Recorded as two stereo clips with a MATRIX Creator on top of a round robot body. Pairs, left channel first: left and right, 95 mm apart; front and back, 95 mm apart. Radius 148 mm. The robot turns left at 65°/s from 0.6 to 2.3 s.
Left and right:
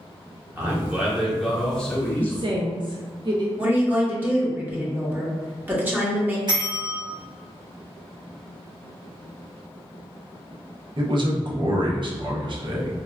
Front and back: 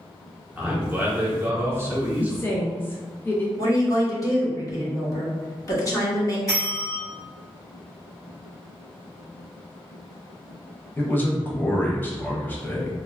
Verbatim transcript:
I'm glad they got off so easily. Sings. What are you going to do? Repeated Milburn. But the Chinaman made... It was a glorious August day.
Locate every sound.
0.6 s a man speaking: 120° right, 1.1 m; by 2.5 s 130° left, 1.1 m
2.2 s a woman speaking: 60° right, 0.5 m; by 3.5 s 65° right, 0.5 m
3.6 s a woman speaking: 30° right, 1.2 m
6.5 s a bell: 55° right, 1.4 m
11.0 s a man speaking: 70° right, 0.7 m